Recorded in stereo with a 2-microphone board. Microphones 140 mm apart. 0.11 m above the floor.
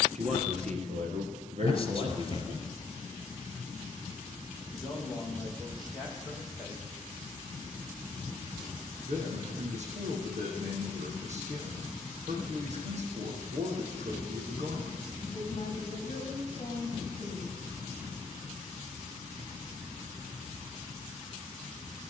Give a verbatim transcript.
She was with Steve Floyd, very selective. Jones long rifle, Jack Kirkpatrick. Then, in the spoil of the dead man within the skin, Hercules henceforth wore this coat with the garment. With my literally formed feet.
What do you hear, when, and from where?
0.1 s a man speaking: 60° right (ahead or behind), 2.5 m; by 2.6 s 40° right (ahead or behind), 2.5 m
1.6 s a man speaking: 35° left (ahead or behind), 1.7 m
4.7 s a man speaking: centre (ahead or behind), 4 m
9.0 s a man speaking: 55° right (ahead or behind), 4 m
15.3 s a woman speaking: 40° left (ahead or behind), 4.5 m